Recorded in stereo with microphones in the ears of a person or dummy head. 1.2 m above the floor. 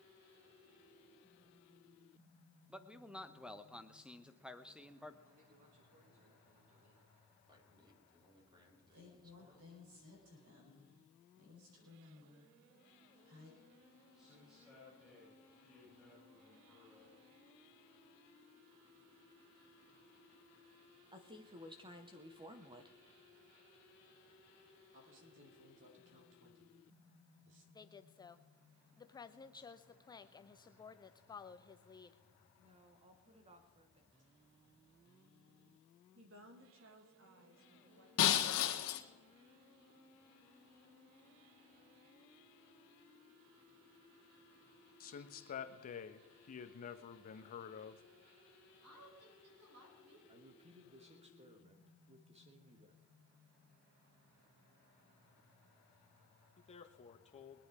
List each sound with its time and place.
2.7 s a man speaking: centre (ahead or behind), 0.9 m
5.2 s a man speaking: 60° right (ahead or behind), 6.5 m
7.5 s a man speaking: 25° right (ahead or behind), 3.5 m
8.9 s a woman speaking: 75° right (ahead or behind), 4.5 m
14.2 s a man speaking: 5° right (ahead or behind), 7 m
21.1 s a woman speaking: 25° right (ahead or behind), 0.8 m
24.9 s a man speaking: 65° right (ahead or behind), 4 m
27.8 s a woman speaking: 20° left (ahead or behind), 0.8 m
32.6 s a woman speaking: 30° right (ahead or behind), 1.7 m
36.1 s a woman speaking: 65° right (ahead or behind), 1.8 m
38.2 s breaking glass: 75° left (ahead or behind), 1.4 m
45.0 s a man speaking: 45° left (ahead or behind), 1.0 m
48.8 s a woman speaking: 85° right, 4.5 m
50.3 s a man speaking: 30° right (ahead or behind), 1.2 m
56.6 s a man speaking: 35° left (ahead or behind), 1.5 m